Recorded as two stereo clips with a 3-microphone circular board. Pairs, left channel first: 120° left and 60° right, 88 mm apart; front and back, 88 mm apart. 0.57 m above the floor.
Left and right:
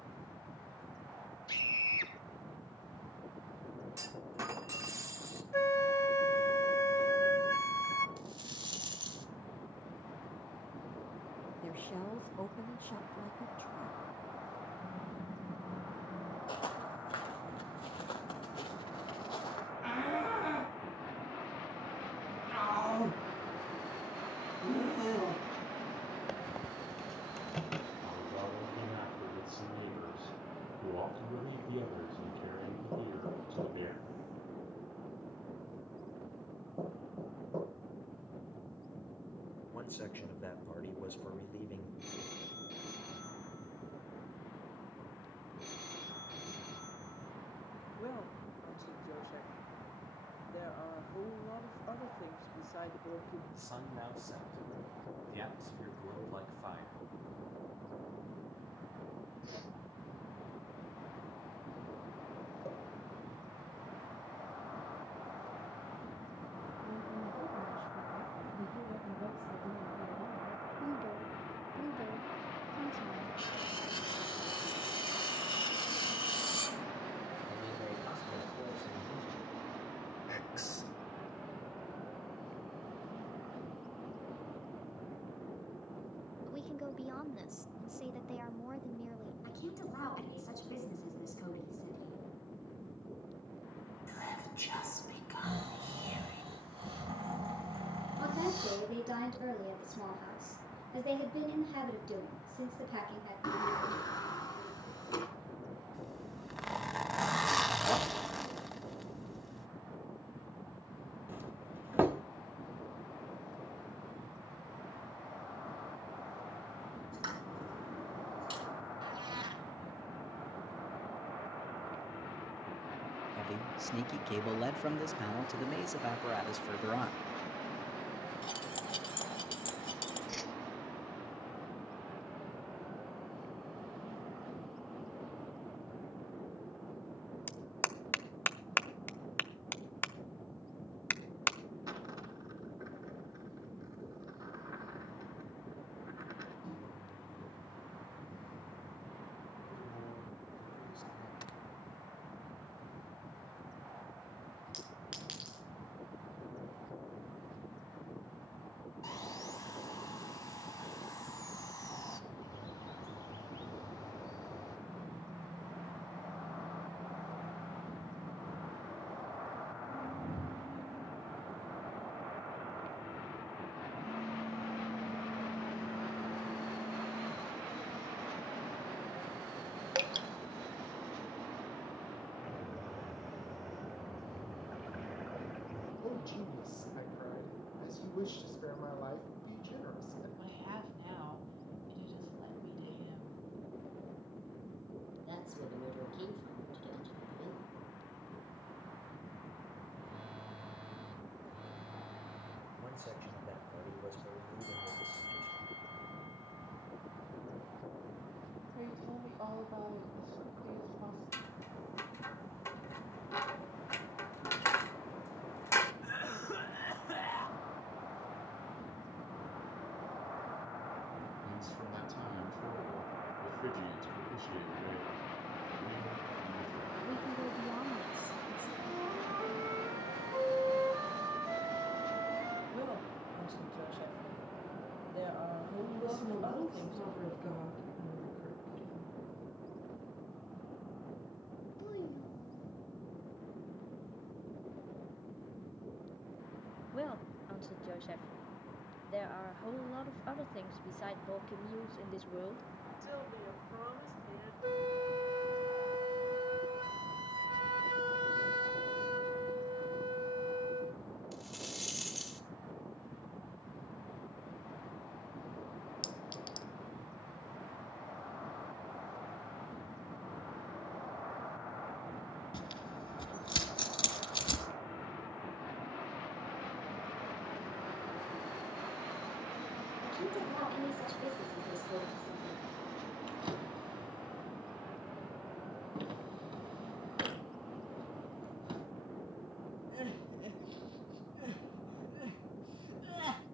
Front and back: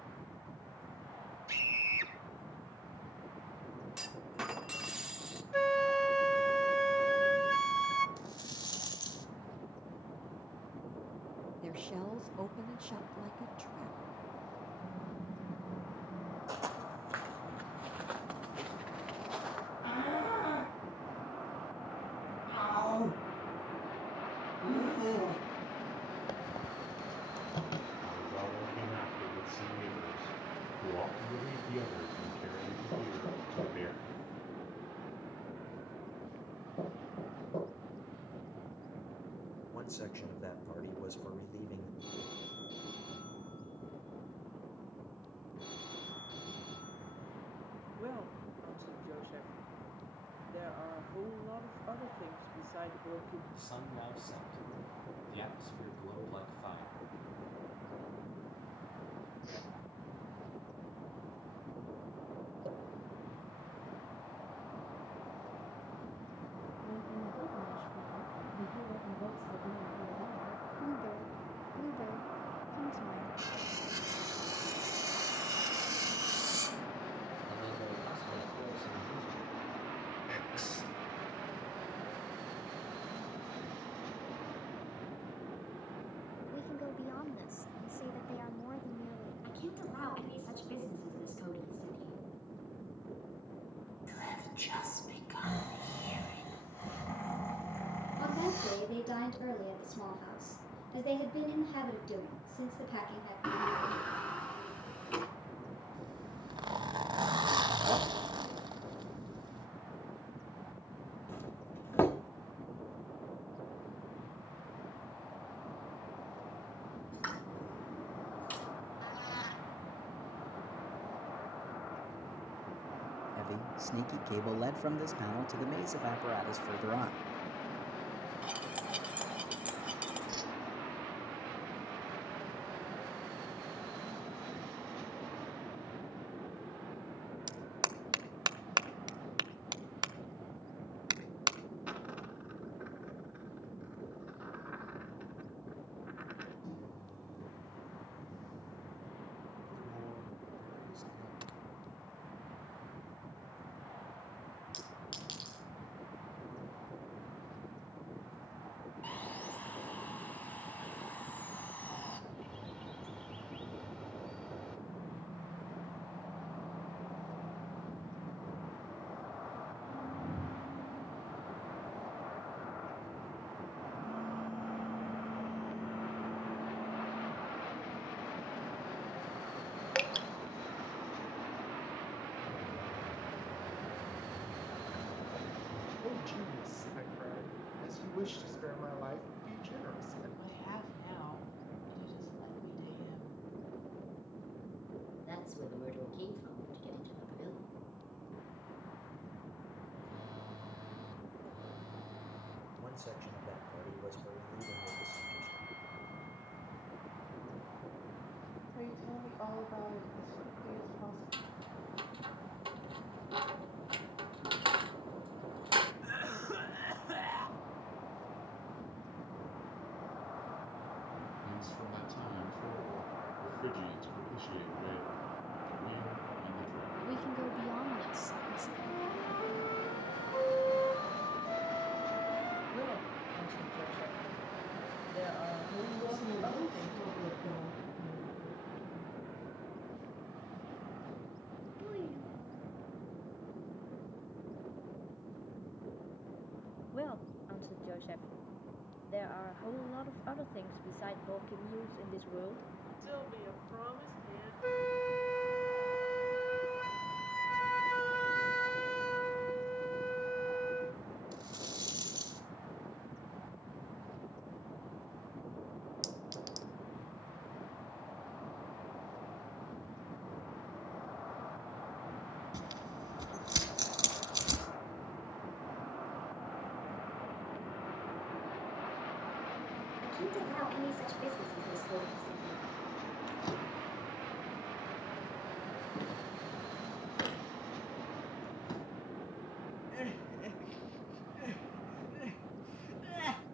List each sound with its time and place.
1.5 s a scream: 135° left, 2 m
4.0 s a clunk: 100° right, 1.4 m
5.5 s a flute: 80° left, 0.6 m
8.2 s a rattle: 35° right, 1.5 m
11.6 s a woman speaking: 125° left, 0.6 m
14.8 s typing on a keyboard: 70° right, 7.5 m
16.5 s footsteps: 135° left, 1.5 m; by 19.7 s 95° left, 3 m
19.8 s a shout: 25° left, 5 m
26.3 s a squeak: 35° left, 0.9 m
28.0 s a man speaking: 70° right, 7.5 m
32.9 s knocking: 5° right, 8.5 m
39.7 s a man speaking: 55° left, 1.8 m
42.0 s a phone ringing: 30° left, 6 m
48.0 s a woman speaking: 140° left, 1.3 m
53.5 s a man speaking: 5° right, 4.5 m
59.4 s a whoosh: 35° right, 10 m
62.6 s a pop: 175° left, 1.3 m
66.8 s a woman speaking: 25° right, 9.5 m
70.8 s a woman speaking: 40° right, 1.5 m
73.4 s cutlery clinking: 135° left, 2 m
77.5 s a man speaking: 5° right, 9.5 m
80.3 s whispering: 80° left, 2 m
86.5 s a woman speaking: 15° left, 0.7 m
89.4 s a woman speaking: 70° left, 6.5 m
94.1 s whispering: 60° left, 1.8 m
95.4 s snoring: 60° right, 5 m
98.2 s a woman speaking: 30° right, 9 m
103.4 s a sliding door: 75° left, 3.5 m
105.9 s a zipper: 150° right, 1.4 m
111.3 s a doorbell: 25° right, 1.1 m
117.1 s a pop: 70° right, 5 m
119.0 s a cat meowing: 35° right, 1.0 m
123.4 s a man speaking: 150° right, 1.1 m
128.4 s cutlery clinking: 105° left, 1.5 m
130.3 s a whoosh: 150° right, 1.0 m
137.5 s a clap: straight behind, 0.6 m
141.9 s a dropped coin: 105° right, 2.5 m
146.6 s a microwave: 40° right, 4 m
149.6 s a man speaking: 140° left, 3.5 m
151.4 s snoring: 155° left, 0.8 m
154.7 s a clink: 20° left, 5 m
159.0 s sawing: 70° left, 1.6 m
162.3 s a bird: 80° left, 1.5 m
164.9 s typing on a keyboard: straight ahead, 3.5 m
170.1 s a whoosh: 95° left, 0.6 m
174.0 s a phone buzzing: 30° left, 6.5 m
179.9 s dripping: 75° right, 1.0 m
182.4 s breathing: 30° left, 0.6 m
186.0 s a man speaking: 90° left, 2.5 m
190.4 s a woman speaking: 35° right, 5 m
195.2 s a woman speaking: 60° right, 8 m
200.0 s a phone buzzing: 135° right, 1.9 m
202.8 s a man speaking: 110° right, 2.5 m
204.6 s a bell: 55° right, 9.5 m
208.7 s a woman speaking: 65° right, 2.5 m
211.3 s scissors: 175° left, 0.9 m
216.0 s a cough: 150° left, 1.1 m
221.4 s a man speaking: 20° right, 4.5 m
227.0 s a woman speaking: 100° right, 1.3 m
228.8 s a flute: 15° right, 2 m
232.7 s a woman speaking: 75° right, 3.5 m
236.0 s a woman speaking: 20° left, 7.5 m
241.8 s a child speaking: 115° left, 0.8 m
246.9 s a woman speaking: 45° left, 0.7 m
253.0 s a woman speaking: 115° right, 2.5 m
254.6 s a flute: 80° right, 0.6 m
261.3 s a rattle: 150° right, 1.9 m
266.0 s a clink: 140° left, 0.6 m
272.5 s tearing paper: 140° left, 2.5 m
280.0 s a woman speaking: 70° right, 8.5 m
283.3 s a drawer: 35° right, 3 m
289.9 s crying: 75° right, 1.8 m